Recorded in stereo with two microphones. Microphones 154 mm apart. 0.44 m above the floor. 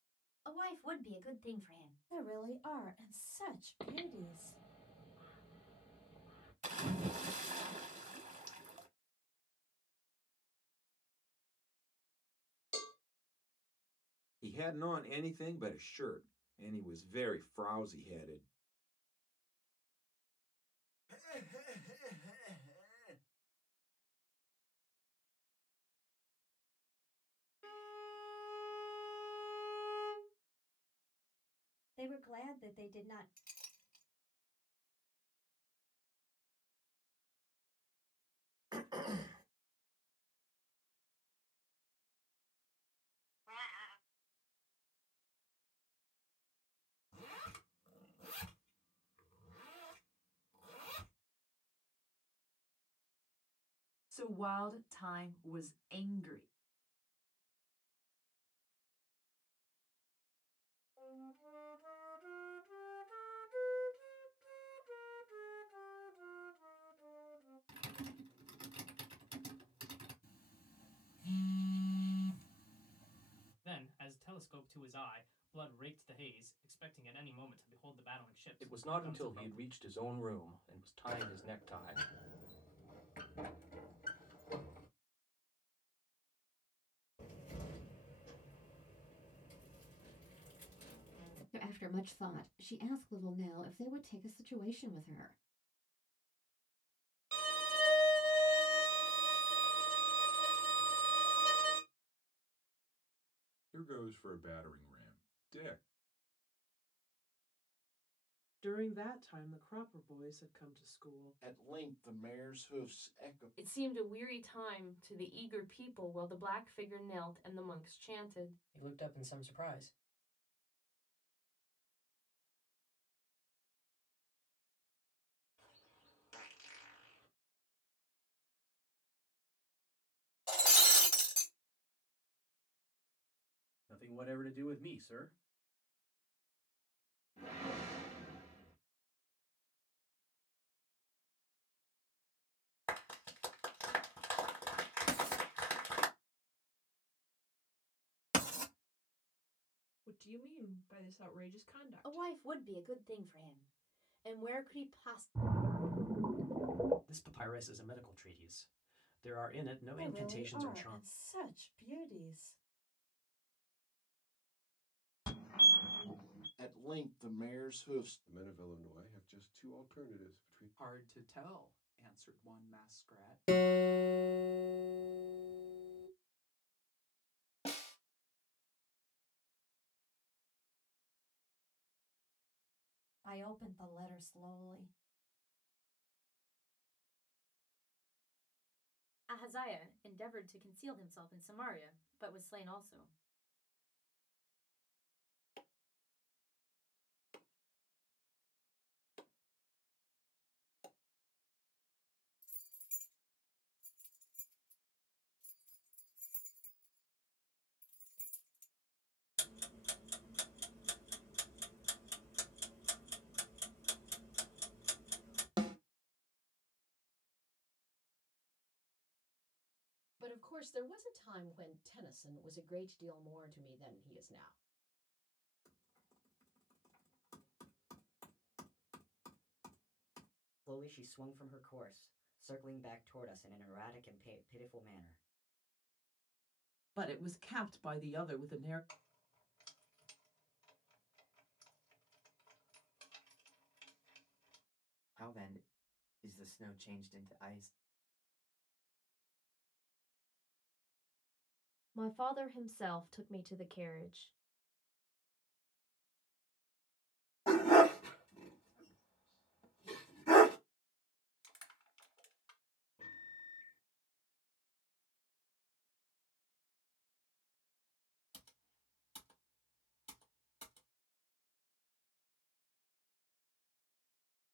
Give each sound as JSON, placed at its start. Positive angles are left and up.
{"t": 0.5, "sound": "a woman speaking", "side_deg": 50, "distance_m": 1.9}
{"t": 2.1, "sound": "a woman speaking", "side_deg": 55, "distance_m": 1.8}
{"t": 3.8, "sound": "breathing", "side_deg": 35, "distance_m": 1.4}
{"t": 6.6, "sound": "a splash", "side_deg": -55, "distance_m": 0.7}
{"t": 12.7, "sound": "a cowbell", "side_deg": 5, "distance_m": 1.2}
{"t": 14.4, "sound": "a man speaking", "side_deg": 20, "distance_m": 0.8}
{"t": 21.1, "sound": "laughter", "side_deg": 15, "distance_m": 1.9}
{"t": 27.6, "sound": "a violin", "side_deg": 10, "distance_m": 0.9}
{"t": 32.0, "sound": "a woman speaking", "side_deg": 45, "distance_m": 1.6}
{"t": 33.4, "sound": "a clink", "side_deg": 65, "distance_m": 1.3}
{"t": 38.7, "sound": "throat clearing", "side_deg": -25, "distance_m": 0.5}
{"t": 43.5, "sound": "a cat meowing", "side_deg": 0, "distance_m": 0.8}
{"t": 47.1, "sound": "a zipper", "side_deg": 45, "distance_m": 1.4}
{"t": 54.1, "sound": "a woman speaking", "side_deg": 20, "distance_m": 1.5}
{"t": 61.0, "sound": "a flute", "side_deg": -5, "distance_m": 0.6}
{"t": 67.7, "sound": "typing on a keyboard", "side_deg": -35, "distance_m": 1.0}
{"t": 70.2, "sound": "a phone buzzing", "side_deg": 75, "distance_m": 1.8}
{"t": 73.6, "sound": "a man speaking", "side_deg": 45, "distance_m": 1.7}
{"t": 78.6, "sound": "a man speaking", "side_deg": 25, "distance_m": 1.4}
{"t": 81.1, "sound": "a squeak", "side_deg": 70, "distance_m": 0.9}
{"t": 87.2, "sound": "a cupboard door", "side_deg": 50, "distance_m": 1.6}
{"t": 91.5, "sound": "a woman speaking", "side_deg": 60, "distance_m": 2.0}
{"t": 97.3, "sound": "a violin", "side_deg": 45, "distance_m": 2.0}
{"t": 103.7, "sound": "a man speaking", "side_deg": 35, "distance_m": 0.9}
{"t": 108.6, "sound": "a woman speaking", "side_deg": 20, "distance_m": 0.8}
{"t": 111.4, "sound": "a man speaking", "side_deg": 15, "distance_m": 1.4}
{"t": 113.6, "sound": "a woman speaking", "side_deg": 10, "distance_m": 1.1}
{"t": 118.7, "sound": "a man speaking", "side_deg": 55, "distance_m": 1.7}
{"t": 125.6, "sound": "a bird", "side_deg": 20, "distance_m": 1.7}
{"t": 130.5, "sound": "breaking glass", "side_deg": 30, "distance_m": 1.5}
{"t": 133.9, "sound": "a man speaking", "side_deg": 20, "distance_m": 1.5}
{"t": 137.4, "sound": "a whoosh", "side_deg": 45, "distance_m": 1.3}
{"t": 142.9, "sound": "a clap", "side_deg": 15, "distance_m": 1.3}
{"t": 145.1, "sound": "writing", "side_deg": 30, "distance_m": 1.5}
{"t": 148.3, "sound": "writing", "side_deg": 55, "distance_m": 0.8}
{"t": 150.1, "sound": "a woman speaking", "side_deg": 45, "distance_m": 1.5}
{"t": 152.0, "sound": "a woman speaking", "side_deg": 25, "distance_m": 1.3}
{"t": 155.3, "sound": "a splash", "side_deg": -20, "distance_m": 0.6}
{"t": 157.1, "sound": "a man speaking", "side_deg": 5, "distance_m": 1.2}
{"t": 160.0, "sound": "a woman speaking", "side_deg": 60, "distance_m": 1.7}
{"t": 165.3, "sound": "a fire alarm", "side_deg": 30, "distance_m": 2.5}
{"t": 166.6, "sound": "a man speaking", "side_deg": 25, "distance_m": 0.8}
{"t": 168.3, "sound": "a man speaking", "side_deg": 40, "distance_m": 0.9}
{"t": 170.8, "sound": "a woman speaking", "side_deg": 20, "distance_m": 1.0}
{"t": 173.5, "sound": "a guitar", "side_deg": 65, "distance_m": 0.6}
{"t": 177.7, "sound": "a snare drum", "side_deg": 40, "distance_m": 0.6}
{"t": 183.2, "sound": "a woman speaking", "side_deg": 25, "distance_m": 1.8}
{"t": 189.3, "sound": "a woman speaking", "side_deg": 10, "distance_m": 0.9}
{"t": 195.6, "sound": "chopping", "side_deg": 75, "distance_m": 0.6}
{"t": 202.4, "sound": "keys jangling", "side_deg": 55, "distance_m": 1.3}
{"t": 209.4, "sound": "ticking", "side_deg": 20, "distance_m": 1.2}
{"t": 215.6, "sound": "a snare drum", "side_deg": -30, "distance_m": 0.5}
{"t": 220.2, "sound": "a woman speaking", "side_deg": -35, "distance_m": 1.2}
{"t": 225.7, "sound": "typing on a keyboard", "side_deg": 20, "distance_m": 1.3}
{"t": 230.7, "sound": "a man speaking", "side_deg": 10, "distance_m": 1.1}
{"t": 237.0, "sound": "a woman speaking", "side_deg": 0, "distance_m": 1.1}
{"t": 238.9, "sound": "keys jangling", "side_deg": 30, "distance_m": 1.6}
{"t": 245.2, "sound": "a man speaking", "side_deg": 15, "distance_m": 1.2}
{"t": 251.9, "sound": "a woman speaking", "side_deg": 5, "distance_m": 0.8}
{"t": 257.5, "sound": "a dog barking", "side_deg": 40, "distance_m": 1.2}
{"t": 261.4, "sound": "crushing", "side_deg": 30, "distance_m": 1.4}
{"t": 263.0, "sound": "a microwave", "side_deg": 50, "distance_m": 0.9}
{"t": 268.3, "sound": "typing on a keyboard", "side_deg": 40, "distance_m": 1.2}